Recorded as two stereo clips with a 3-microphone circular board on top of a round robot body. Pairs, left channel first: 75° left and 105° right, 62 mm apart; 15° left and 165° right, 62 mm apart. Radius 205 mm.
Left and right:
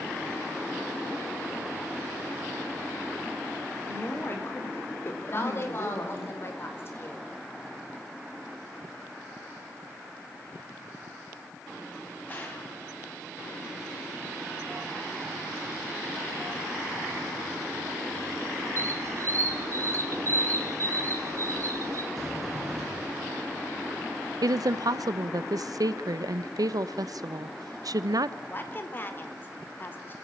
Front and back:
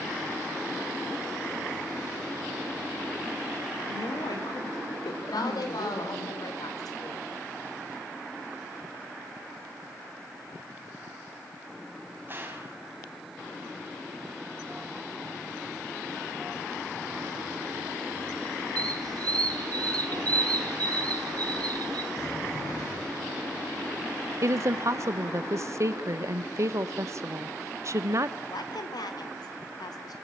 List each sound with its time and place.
3.8 s a woman speaking: 15° left, 4.5 m; by 6.3 s 35° left, 4 m
5.3 s a woman speaking: 20° left, 5.5 m
12.3 s a gunshot: 135° left, 4 m
18.8 s a squeak: 150° right, 1.9 m
22.1 s a sliding door: 15° right, 7.5 m
24.4 s a woman speaking: 125° right, 1.0 m
28.5 s a woman speaking: 15° left, 3 m